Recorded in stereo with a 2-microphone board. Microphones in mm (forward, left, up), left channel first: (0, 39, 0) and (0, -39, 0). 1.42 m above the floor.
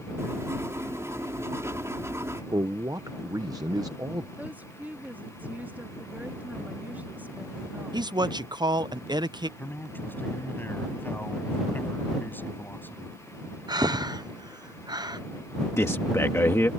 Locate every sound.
0.2 s writing: 40° right (ahead or behind)
2.5 s a man speaking: 55° right (ahead or behind)
4.4 s a woman speaking: 25° right (ahead or behind)
7.9 s a man speaking: 65° right (ahead or behind)
9.6 s a man speaking: 25° left (ahead or behind)
13.7 s breathing: 60° right (ahead or behind)
15.8 s a man speaking: 35° left (ahead or behind)